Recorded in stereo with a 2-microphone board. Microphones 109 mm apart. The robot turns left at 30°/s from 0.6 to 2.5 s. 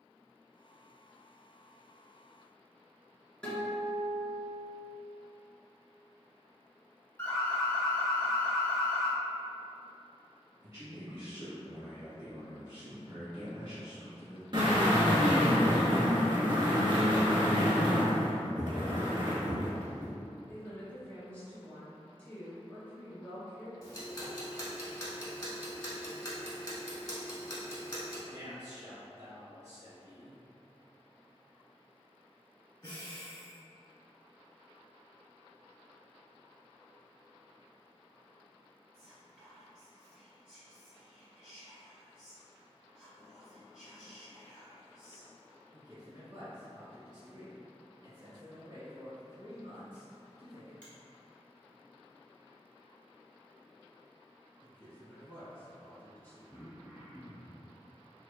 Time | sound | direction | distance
3.4 | a guitar | 10° left (ahead or behind) | 1.7 m
7.2 | an alarm | 25° left (ahead or behind) | 0.8 m
10.6 | a man speaking | 25° right (ahead or behind) | 1.9 m
14.5 | a drill | 45° right (ahead or behind) | 0.8 m
20.5 | a woman speaking | 20° left (ahead or behind) | 1.9 m
23.8 | ticking | 35° left (ahead or behind) | 0.8 m
28.3 | a man speaking | 30° right (ahead or behind) | 1.3 m
32.8 | breathing | 40° left (ahead or behind) | 0.9 m
38.9 | whispering | 5° right (ahead or behind) | 1.1 m
45.7 | a man speaking | 35° right (ahead or behind) | 2.0 m
50.8 | a finger snap | 10° left (ahead or behind) | 1.2 m
54.6 | a man speaking | 20° left (ahead or behind) | 1.7 m
56.5 | throat clearing | centre (ahead or behind) | 1.2 m